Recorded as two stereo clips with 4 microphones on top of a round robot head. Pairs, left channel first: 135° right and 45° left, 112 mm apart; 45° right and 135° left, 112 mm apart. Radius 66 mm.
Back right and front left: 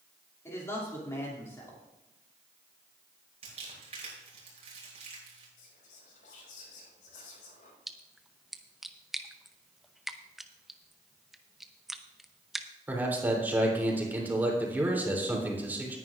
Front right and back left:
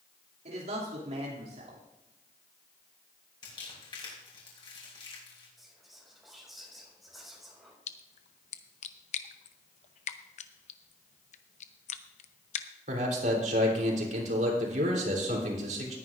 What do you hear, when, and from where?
0.5 s a man speaking: 160° left, 2.5 m
3.4 s crumpling: 5° left, 6 m
5.6 s whispering: 135° right, 6.5 m
7.9 s a splash: 45° right, 0.8 m
12.9 s a man speaking: 120° left, 3.5 m